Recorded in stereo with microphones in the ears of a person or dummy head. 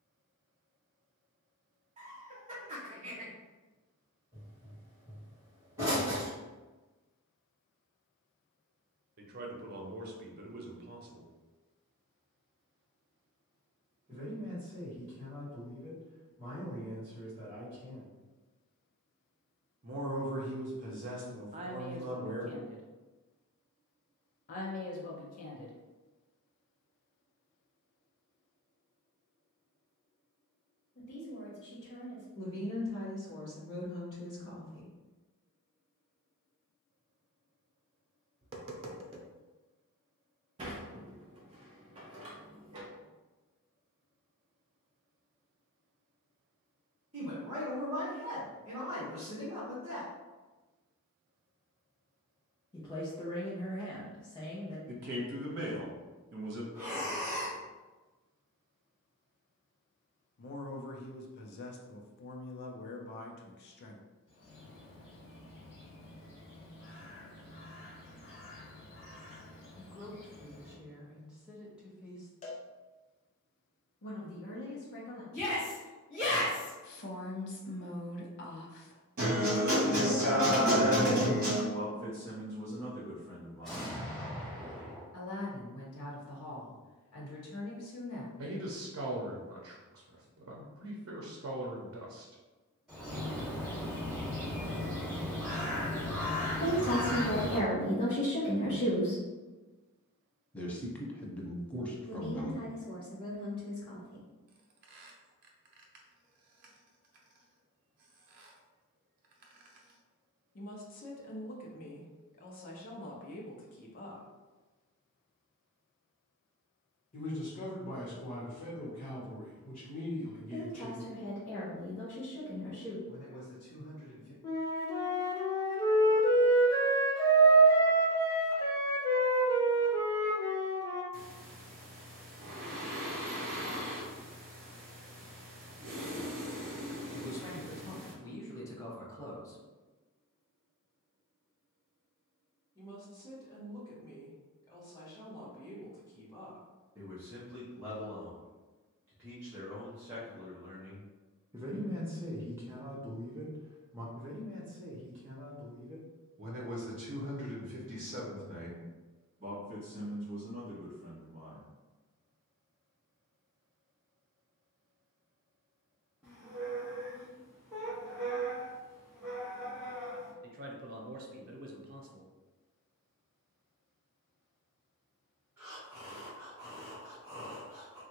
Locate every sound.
2.0 s laughter: 25° right (ahead or behind), 0.8 m
4.3 s a pop: 10° right (ahead or behind), 1.7 m
9.2 s a man speaking: 50° right (ahead or behind), 0.7 m
14.1 s a man speaking: 20° right (ahead or behind), 2.0 m
19.8 s a man speaking: 40° right (ahead or behind), 0.8 m
21.5 s a woman speaking: 30° right (ahead or behind), 0.5 m
24.5 s a woman speaking: 40° left (ahead or behind), 0.7 m
30.9 s a woman speaking: 40° left (ahead or behind), 1.3 m
32.4 s a woman speaking: 20° left (ahead or behind), 1.8 m
38.4 s tapping: 30° right (ahead or behind), 0.6 m
40.6 s a sliding door: 25° right (ahead or behind), 0.6 m
47.1 s a man speaking: 25° right (ahead or behind), 1.3 m
52.7 s a man speaking: 20° left (ahead or behind), 0.7 m
54.9 s a man speaking: 60° right (ahead or behind), 1.0 m
56.7 s breathing: 10° right (ahead or behind), 1.9 m
60.4 s a man speaking: 50° left (ahead or behind), 0.6 m
64.3 s a bird: 60° left (ahead or behind), 1.4 m
69.8 s a woman speaking: 5° right (ahead or behind), 0.8 m
72.4 s a cowbell: 35° left (ahead or behind), 0.5 m
74.0 s a woman speaking: 50° left (ahead or behind), 0.7 m
75.3 s a shout: 30° left (ahead or behind), 1.5 m
76.8 s a woman speaking: 55° left (ahead or behind), 0.8 m
79.2 s a guitar: 40° right (ahead or behind), 1.4 m
81.7 s a man speaking: 10° left (ahead or behind), 1.2 m
83.6 s an explosion: 5° left (ahead or behind), 1.6 m
85.1 s a woman speaking: 85° left, 1.0 m
88.4 s a man speaking: 65° right (ahead or behind), 0.7 m
92.9 s a bird: centre (ahead or behind), 1.8 m
96.6 s a woman speaking: 30° left (ahead or behind), 0.8 m
100.5 s a man speaking: 5° left (ahead or behind), 0.7 m
102.1 s a woman speaking: 10° left (ahead or behind), 1.7 m
104.5 s a squeak: 50° right (ahead or behind), 0.6 m
110.5 s a woman speaking: 40° left (ahead or behind), 0.7 m
117.1 s a man speaking: 35° left (ahead or behind), 1.1 m
120.5 s a woman speaking: 10° left (ahead or behind), 0.7 m
123.1 s a man speaking: 50° left (ahead or behind), 1.1 m
124.4 s a flute: 20° left (ahead or behind), 0.6 m
131.1 s breathing: 45° right (ahead or behind), 0.9 m
137.1 s a man speaking: 15° left (ahead or behind), 0.7 m
142.8 s a woman speaking: 15° left (ahead or behind), 1.5 m
146.9 s a man speaking: 10° right (ahead or behind), 0.8 m
151.5 s a man speaking: 10° right (ahead or behind), 0.7 m
154.2 s a man speaking: 35° right (ahead or behind), 0.8 m
156.4 s a man speaking: 35° right (ahead or behind), 0.9 m
159.4 s a man speaking: 35° right (ahead or behind), 1.8 m
166.2 s a squeak: 5° right (ahead or behind), 1.0 m
170.4 s a man speaking: 45° right (ahead or behind), 0.8 m
175.6 s breathing: 10° right (ahead or behind), 1.5 m